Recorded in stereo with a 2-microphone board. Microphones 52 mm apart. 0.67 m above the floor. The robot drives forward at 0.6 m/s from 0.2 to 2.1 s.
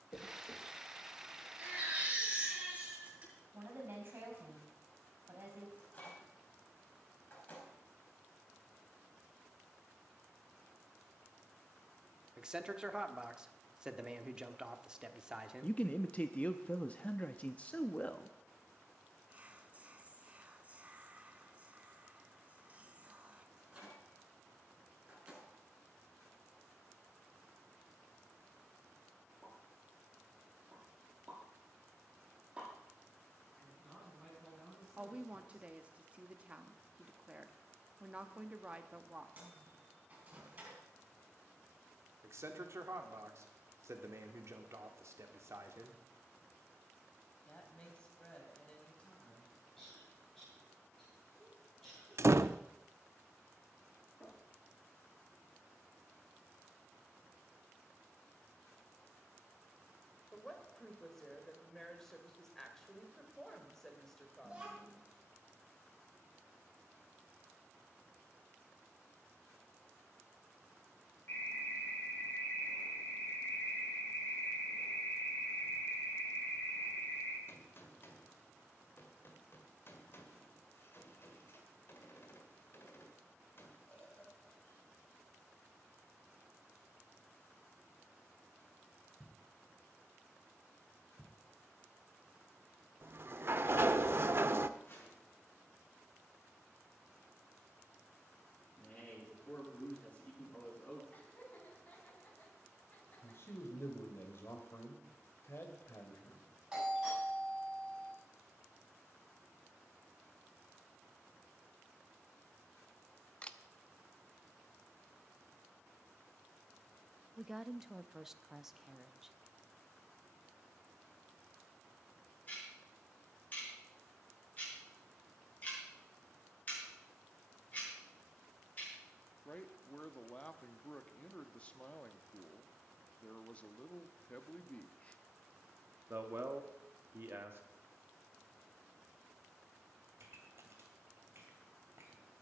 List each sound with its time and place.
0.1 s a dropped coin: 70° left (ahead or behind), 4.5 m
1.6 s a baby crying: 20° right (ahead or behind), 8 m
3.5 s a woman speaking: 40° right (ahead or behind), 5 m
5.8 s a microwave: 30° left (ahead or behind), 4.5 m
12.4 s a man speaking: 20° right (ahead or behind), 1.1 m
15.6 s a man speaking: 25° left (ahead or behind), 0.6 m
19.3 s whispering: 25° right (ahead or behind), 1.0 m
23.6 s a microwave: 15° right (ahead or behind), 7 m
29.4 s a pop: 20° right (ahead or behind), 8 m
33.6 s a man speaking: centre (ahead or behind), 5.5 m
35.0 s a woman speaking: 25° right (ahead or behind), 1.1 m
39.4 s a microwave: 25° right (ahead or behind), 5.5 m
42.2 s a man speaking: 60° right (ahead or behind), 1.7 m
47.5 s a woman speaking: 25° left (ahead or behind), 3.5 m
49.8 s a cough: 5° left (ahead or behind), 5 m
52.2 s a door slam: 55° right (ahead or behind), 0.5 m
54.2 s knocking: 30° left (ahead or behind), 8.5 m
60.3 s a woman speaking: 5° left (ahead or behind), 2.5 m
64.4 s a child speaking: 20° right (ahead or behind), 2.0 m
71.3 s an alarm: 40° left (ahead or behind), 6 m
77.5 s a gunshot: 50° left (ahead or behind), 2 m
83.9 s a bird: 25° left (ahead or behind), 8.5 m
89.2 s a thud: 10° left (ahead or behind), 5 m
93.0 s a sliding door: 45° right (ahead or behind), 0.6 m
94.8 s a whoosh: 50° left (ahead or behind), 5.5 m
98.8 s a man speaking: 30° left (ahead or behind), 8.5 m
101.1 s laughter: 30° left (ahead or behind), 4.5 m
103.2 s a man speaking: 55° left (ahead or behind), 2.5 m
106.7 s a doorbell: 15° right (ahead or behind), 8.5 m
113.4 s a camera shutter: 25° left (ahead or behind), 0.8 m
117.4 s a woman speaking: 5° right (ahead or behind), 0.6 m
122.5 s ticking: 30° left (ahead or behind), 7 m
129.4 s a man speaking: 30° left (ahead or behind), 0.9 m
136.1 s a man speaking: 45° right (ahead or behind), 1.2 m
140.2 s a pop: 60° right (ahead or behind), 2.5 m